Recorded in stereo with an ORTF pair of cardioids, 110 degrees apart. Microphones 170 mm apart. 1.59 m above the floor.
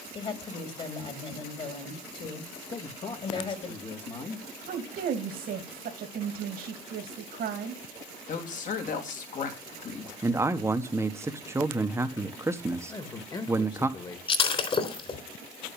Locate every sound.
0.1 s a woman speaking: 35° left, 3.5 m
2.7 s a man speaking: 40° left, 2.5 m
4.7 s a woman speaking: 65° right, 2.5 m
8.3 s a woman speaking: 50° left, 3 m
10.2 s a man speaking: 15° right, 1.5 m
12.9 s a man speaking: 25° left, 2.5 m
14.3 s breaking glass: 35° left, 3.5 m